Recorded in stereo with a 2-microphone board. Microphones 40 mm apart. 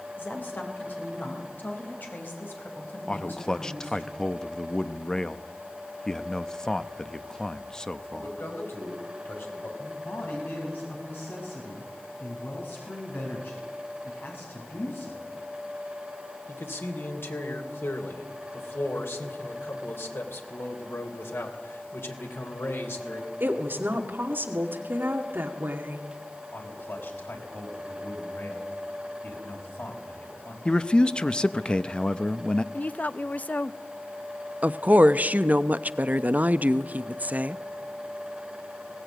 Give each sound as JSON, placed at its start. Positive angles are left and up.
{"t": 0.2, "sound": "a woman speaking", "side_deg": 50, "distance_m": 3.5}
{"t": 3.1, "sound": "a man speaking", "side_deg": 15, "distance_m": 0.7}
{"t": 8.1, "sound": "a man speaking", "side_deg": 70, "distance_m": 5.5}
{"t": 9.8, "sound": "a man speaking", "side_deg": 60, "distance_m": 5.0}
{"t": 16.5, "sound": "a man speaking", "side_deg": 75, "distance_m": 3.0}
{"t": 23.4, "sound": "a woman speaking", "side_deg": -55, "distance_m": 2.0}
{"t": 26.5, "sound": "a man speaking", "side_deg": 70, "distance_m": 5.0}
{"t": 30.6, "sound": "a man speaking", "side_deg": 25, "distance_m": 0.6}
{"t": 32.7, "sound": "a woman speaking", "side_deg": 40, "distance_m": 0.5}
{"t": 34.6, "sound": "a woman speaking", "side_deg": -40, "distance_m": 0.6}